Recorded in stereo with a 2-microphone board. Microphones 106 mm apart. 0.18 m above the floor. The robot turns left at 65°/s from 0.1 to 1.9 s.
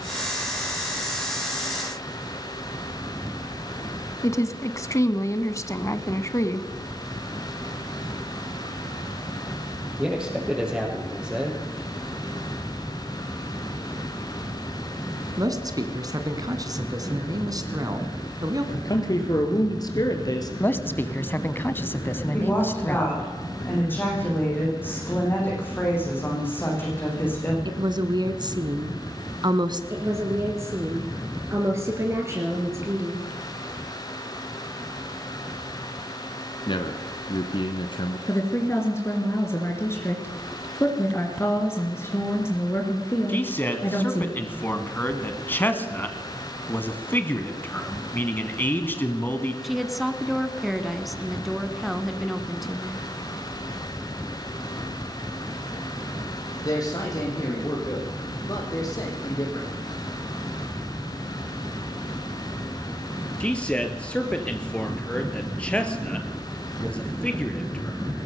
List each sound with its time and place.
4.2 s a woman speaking: 30° left (ahead or behind), 1.1 m
10.0 s a man speaking: 10° right (ahead or behind), 5.5 m
15.4 s a man speaking: 35° right (ahead or behind), 2 m
18.7 s a man speaking: 35° left (ahead or behind), 3.5 m
20.6 s a man speaking: 20° left (ahead or behind), 1.0 m
22.3 s a woman speaking: 20° left (ahead or behind), 10 m
27.6 s a woman speaking: 45° right (ahead or behind), 1.4 m
29.9 s a woman speaking: 25° right (ahead or behind), 3 m
36.7 s a man speaking: 50° left (ahead or behind), 1.6 m
38.3 s a woman speaking: 20° left (ahead or behind), 3.5 m
43.3 s a man speaking: 20° left (ahead or behind), 1.9 m
49.6 s a woman speaking: centre (ahead or behind), 1.6 m
56.6 s a man speaking: 35° left (ahead or behind), 7 m
63.4 s a man speaking: 10° left (ahead or behind), 3 m